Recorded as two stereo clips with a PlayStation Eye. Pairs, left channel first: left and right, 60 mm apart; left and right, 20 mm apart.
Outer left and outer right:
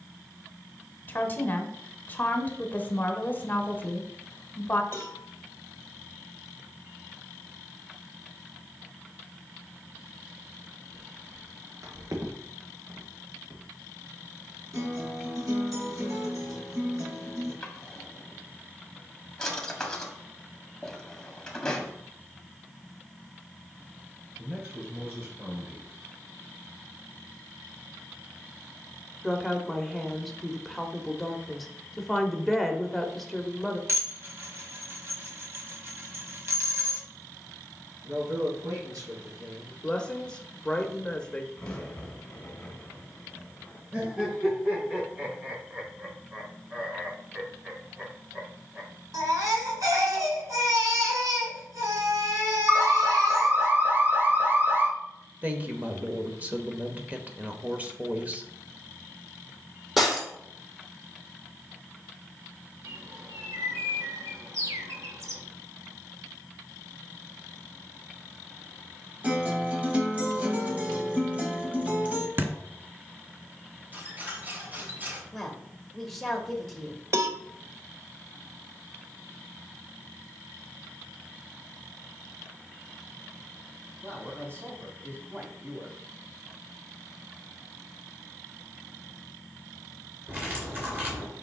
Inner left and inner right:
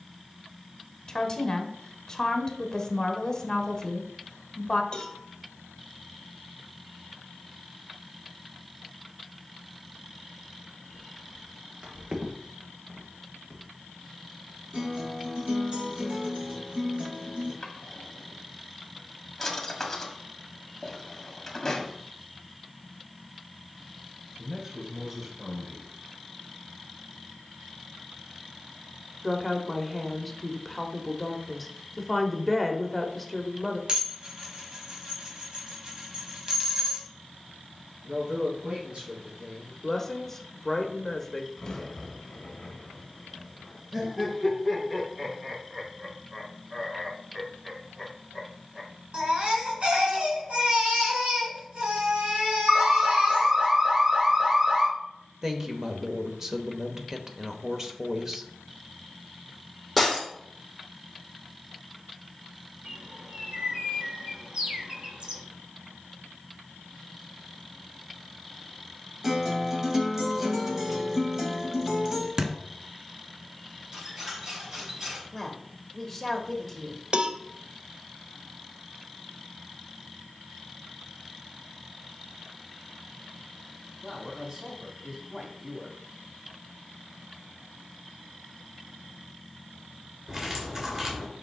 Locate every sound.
1.1 s a woman speaking: 35° left (ahead or behind), 1.1 m
4.9 s a cowbell: 40° left (ahead or behind), 1.7 m
10.9 s footsteps: 40° right (ahead or behind), 2.5 m; by 13.6 s 80° right, 2.5 m
14.7 s a guitar: 60° right (ahead or behind), 3.5 m
17.6 s a drawer: 10° left (ahead or behind), 1.5 m
24.4 s a man speaking: 35° right (ahead or behind), 4 m
29.2 s a woman speaking: centre (ahead or behind), 0.9 m
33.9 s dishes clattering: 40° right (ahead or behind), 1.4 m
38.0 s a man speaking: 70° right (ahead or behind), 3 m
39.8 s a woman speaking: 15° left (ahead or behind), 0.9 m
41.6 s a crack: 20° left (ahead or behind), 1.9 m
43.9 s laughter: 20° right (ahead or behind), 1.2 m
49.1 s a baby crying: 80° right, 2.0 m
52.7 s an alarm: 35° right (ahead or behind), 1.3 m
55.4 s a woman speaking: 25° right (ahead or behind), 0.9 m
60.0 s breaking glass: 5° right (ahead or behind), 2.5 m
62.9 s a bird: 60° right (ahead or behind), 1.3 m
69.2 s a guitar: 25° right (ahead or behind), 1.4 m
72.4 s a thud: 40° right (ahead or behind), 1.1 m
73.9 s a squeak: 35° right (ahead or behind), 4 m
75.3 s a woman speaking: 5° left (ahead or behind), 1.4 m
77.1 s a cowbell: 55° right (ahead or behind), 0.5 m
84.0 s a man speaking: 45° right (ahead or behind), 2.5 m
90.3 s cutlery clinking: 35° right (ahead or behind), 3 m